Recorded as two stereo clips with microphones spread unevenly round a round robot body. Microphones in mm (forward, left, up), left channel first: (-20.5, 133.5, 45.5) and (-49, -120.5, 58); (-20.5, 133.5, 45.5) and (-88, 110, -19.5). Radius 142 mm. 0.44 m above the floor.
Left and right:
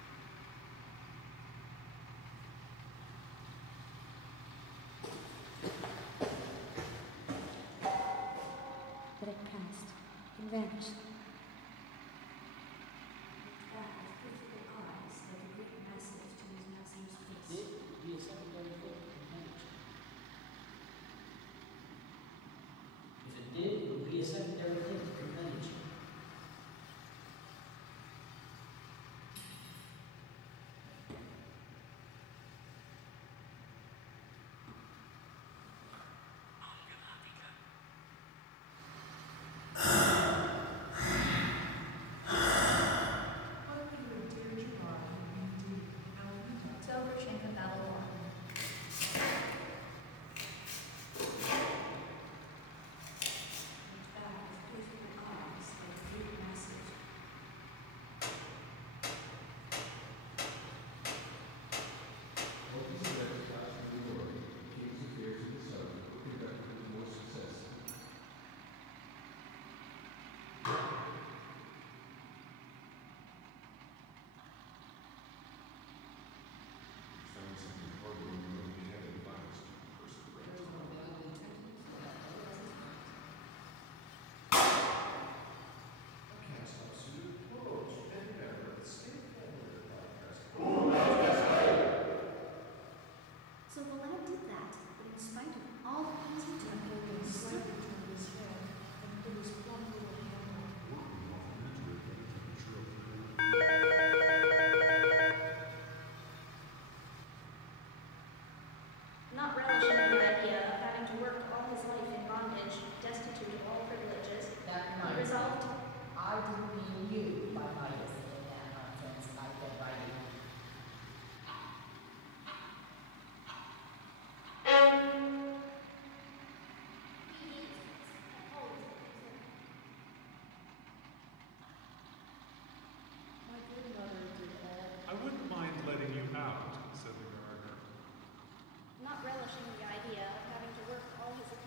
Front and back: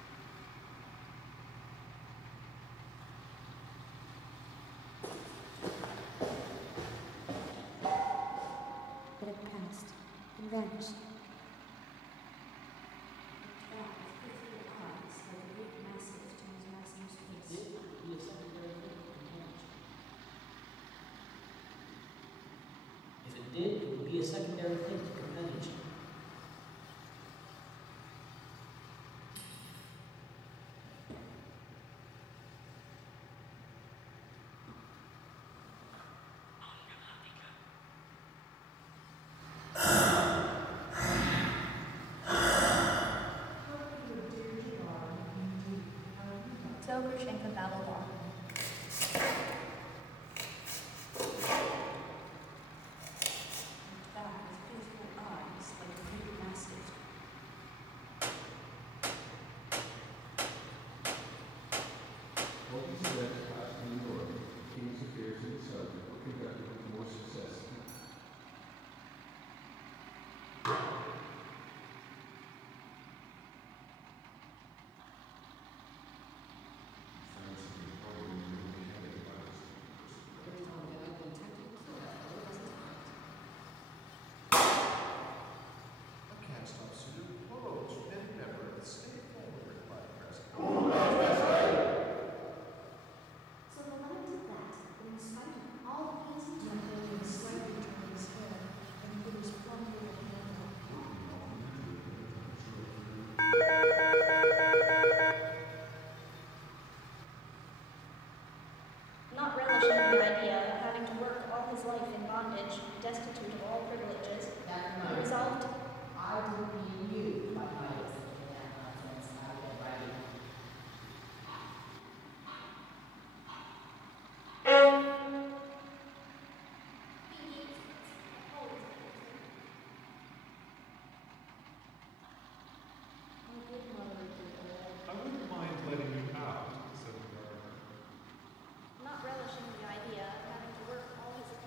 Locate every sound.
5.0 s footsteps: 60° left, 1.2 m; by 8.5 s 50° right, 3 m
7.8 s a bell: 150° right, 1.1 m
9.2 s a woman speaking: 125° left, 0.7 m
13.4 s a woman speaking: 45° left, 3 m
17.2 s a man speaking: 40° right, 1.3 m
23.2 s a man speaking: 85° left, 3 m
29.4 s cutlery clinking: 55° left, 3.5 m
30.9 s a drawer: 20° right, 1.6 m
36.6 s whispering: 175° right, 0.8 m
39.8 s a gasp: 90° left, 3 m
43.6 s a woman speaking: 75° right, 2.5 m
46.8 s a woman speaking: 105° left, 2.5 m
48.5 s chopping: 100° left, 1.5 m
53.9 s a woman speaking: 85° left, 2.5 m
56.0 s tearing paper: 60° left, 3 m
58.2 s a gunshot: 140° left, 0.9 m
62.7 s a man speaking: 105° left, 2.5 m
67.9 s a clink: 110° right, 2 m
70.7 s dishes clattering: 75° left, 3 m
77.2 s a man speaking: 10° right, 2.5 m
80.4 s a man speaking: 85° left, 3.5 m
84.5 s a clap: 95° left, 3.5 m
86.3 s a man speaking: 115° left, 2 m
90.5 s a shout: 55° left, 3 m
93.7 s a woman speaking: 85° right, 0.9 m
96.6 s a woman speaking: 15° left, 1.7 m
100.8 s a man speaking: 45° right, 1.6 m
103.4 s a phone ringing: 105° left, 0.6 m
109.3 s a woman speaking: 40° left, 1.7 m
114.7 s a woman speaking: 25° right, 3 m
121.5 s ticking: 60° right, 2.5 m
124.7 s a violin: 75° left, 0.6 m
127.3 s a woman speaking: 25° left, 2.0 m
133.5 s a woman speaking: 85° right, 0.9 m
135.1 s a man speaking: 110° right, 1.3 m
139.0 s a woman speaking: 145° right, 1.3 m